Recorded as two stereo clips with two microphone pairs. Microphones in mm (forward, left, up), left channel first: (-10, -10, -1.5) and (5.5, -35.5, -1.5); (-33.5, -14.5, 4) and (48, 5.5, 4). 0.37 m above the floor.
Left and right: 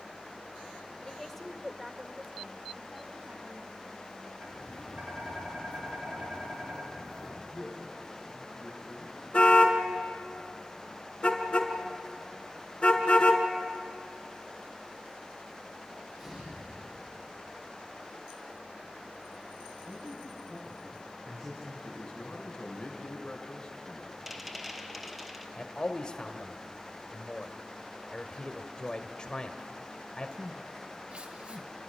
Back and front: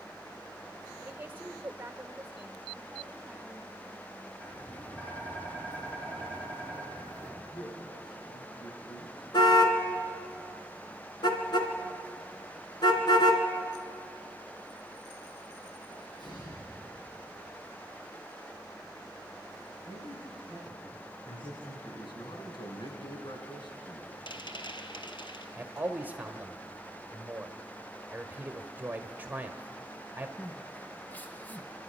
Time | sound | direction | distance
1.0 | a woman speaking | 80° left | 1.5 m
4.4 | tapping | 95° right | 7 m
7.5 | a man speaking | straight behind | 8.5 m
9.3 | a car horn | 165° left | 2.5 m
15.9 | a sneeze | 145° right | 6 m
19.9 | a man speaking | 150° right | 5 m
21.9 | a man speaking | 170° left | 4 m
24.3 | a rattle | 150° right | 1.7 m
25.6 | a man speaking | 70° left | 1.3 m
30.4 | crying | 105° right | 1.3 m